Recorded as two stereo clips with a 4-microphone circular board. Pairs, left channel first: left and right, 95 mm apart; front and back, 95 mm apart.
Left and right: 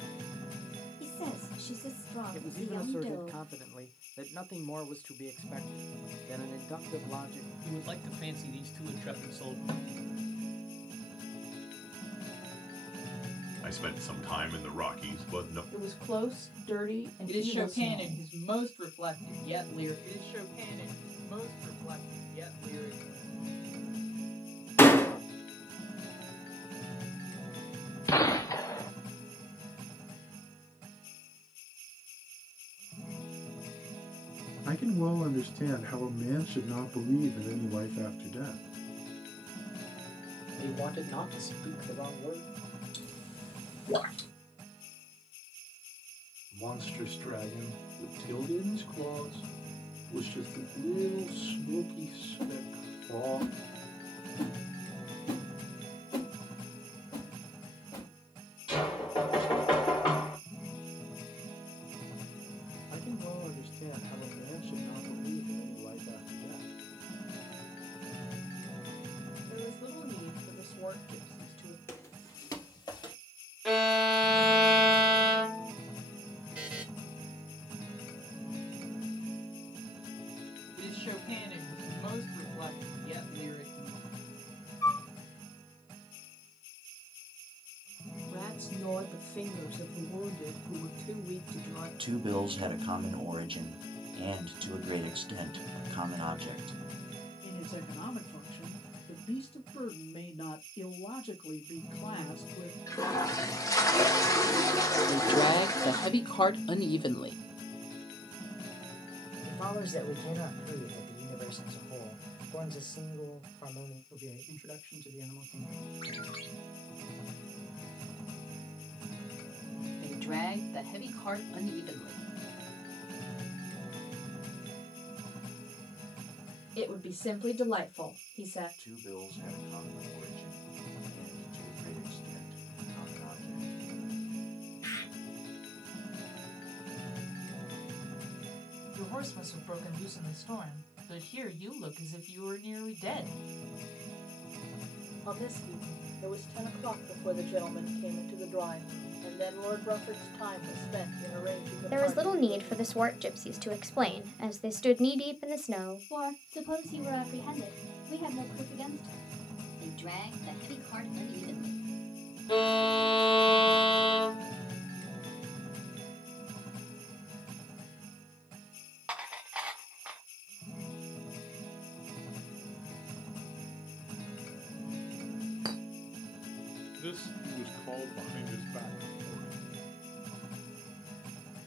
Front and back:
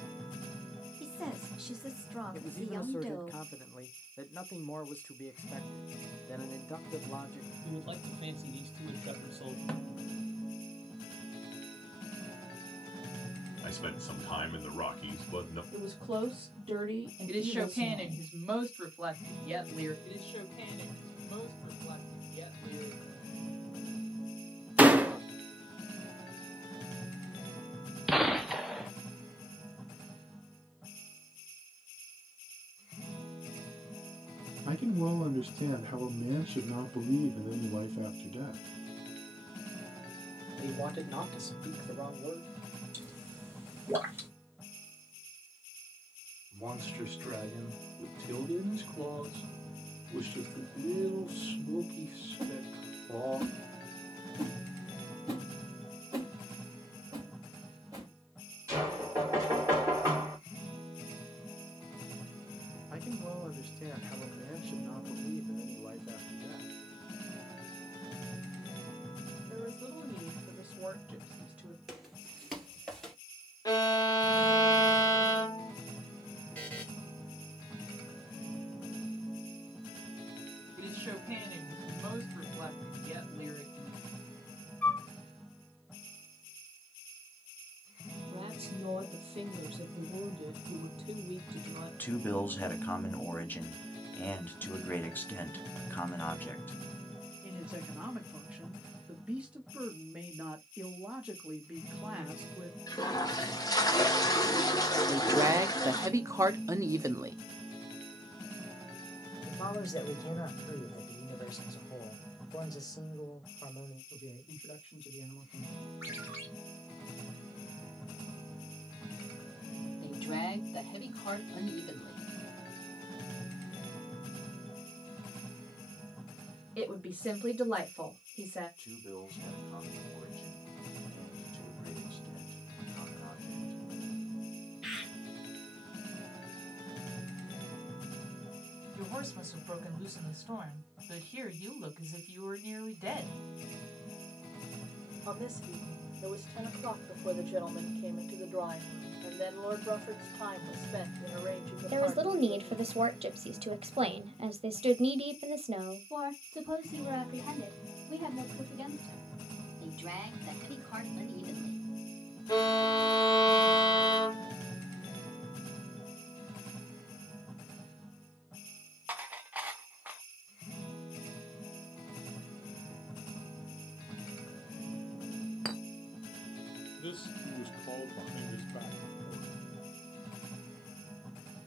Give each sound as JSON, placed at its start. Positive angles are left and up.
{"t": 1.0, "sound": "a woman speaking", "azimuth_deg": 95, "distance_m": 1.4}
{"t": 2.3, "sound": "a man speaking", "azimuth_deg": 40, "distance_m": 0.6}
{"t": 7.6, "sound": "a man speaking", "azimuth_deg": 180, "distance_m": 0.8}
{"t": 9.7, "sound": "a snare drum", "azimuth_deg": 85, "distance_m": 1.1}
{"t": 13.6, "sound": "a man speaking", "azimuth_deg": 20, "distance_m": 1.7}
{"t": 15.7, "sound": "a woman speaking", "azimuth_deg": 160, "distance_m": 1.2}
{"t": 17.3, "sound": "a woman speaking", "azimuth_deg": 100, "distance_m": 1.4}
{"t": 20.0, "sound": "a woman speaking", "azimuth_deg": 20, "distance_m": 1.5}
{"t": 24.8, "sound": "a door slam", "azimuth_deg": 125, "distance_m": 0.6}
{"t": 28.1, "sound": "a gunshot", "azimuth_deg": 95, "distance_m": 0.7}
{"t": 34.6, "sound": "a man speaking", "azimuth_deg": 160, "distance_m": 1.7}
{"t": 40.6, "sound": "a man speaking", "azimuth_deg": 130, "distance_m": 2.5}
{"t": 42.9, "sound": "a pop", "azimuth_deg": 115, "distance_m": 1.6}
{"t": 46.5, "sound": "a man speaking", "azimuth_deg": 115, "distance_m": 2.5}
{"t": 52.4, "sound": "a whoosh", "azimuth_deg": 130, "distance_m": 2.5}
{"t": 58.7, "sound": "knocking", "azimuth_deg": 125, "distance_m": 2.5}
{"t": 62.9, "sound": "a man speaking", "azimuth_deg": 95, "distance_m": 1.1}
{"t": 69.5, "sound": "a woman speaking", "azimuth_deg": 105, "distance_m": 1.9}
{"t": 71.9, "sound": "footsteps", "azimuth_deg": 100, "distance_m": 1.8}
{"t": 73.7, "sound": "a violin", "azimuth_deg": 0, "distance_m": 1.0}
{"t": 76.5, "sound": "a buzzer", "azimuth_deg": -35, "distance_m": 1.3}
{"t": 80.8, "sound": "a woman speaking", "azimuth_deg": 115, "distance_m": 3.0}
{"t": 84.8, "sound": "a flute", "azimuth_deg": 70, "distance_m": 0.6}
{"t": 88.3, "sound": "a woman speaking", "azimuth_deg": 165, "distance_m": 1.4}
{"t": 92.0, "sound": "a man speaking", "azimuth_deg": -70, "distance_m": 0.9}
{"t": 97.4, "sound": "a man speaking", "azimuth_deg": 100, "distance_m": 1.1}
{"t": 102.9, "sound": "a toilet flushing", "azimuth_deg": 40, "distance_m": 0.9}
{"t": 105.1, "sound": "a woman speaking", "azimuth_deg": 125, "distance_m": 0.7}
{"t": 109.5, "sound": "a man speaking", "azimuth_deg": 50, "distance_m": 1.3}
{"t": 114.1, "sound": "a man speaking", "azimuth_deg": 5, "distance_m": 1.4}
{"t": 116.0, "sound": "a ringtone", "azimuth_deg": 115, "distance_m": 2.0}
{"t": 120.0, "sound": "a woman speaking", "azimuth_deg": 20, "distance_m": 1.6}
{"t": 126.8, "sound": "a woman speaking", "azimuth_deg": 105, "distance_m": 1.3}
{"t": 128.8, "sound": "a man speaking", "azimuth_deg": 130, "distance_m": 2.0}
{"t": 134.8, "sound": "a bird", "azimuth_deg": 95, "distance_m": 0.9}
{"t": 139.0, "sound": "a woman speaking", "azimuth_deg": 120, "distance_m": 3.0}
{"t": 145.2, "sound": "a woman speaking", "azimuth_deg": 120, "distance_m": 2.5}
{"t": 151.9, "sound": "a woman speaking", "azimuth_deg": -175, "distance_m": 0.7}
{"t": 156.1, "sound": "a woman speaking", "azimuth_deg": 125, "distance_m": 1.6}
{"t": 159.8, "sound": "a woman speaking", "azimuth_deg": 115, "distance_m": 3.0}
{"t": 162.5, "sound": "a violin", "azimuth_deg": 50, "distance_m": 0.8}
{"t": 169.1, "sound": "dishes clattering", "azimuth_deg": -140, "distance_m": 0.6}
{"t": 175.7, "sound": "a clink", "azimuth_deg": -80, "distance_m": 0.8}
{"t": 177.0, "sound": "a man speaking", "azimuth_deg": 15, "distance_m": 0.8}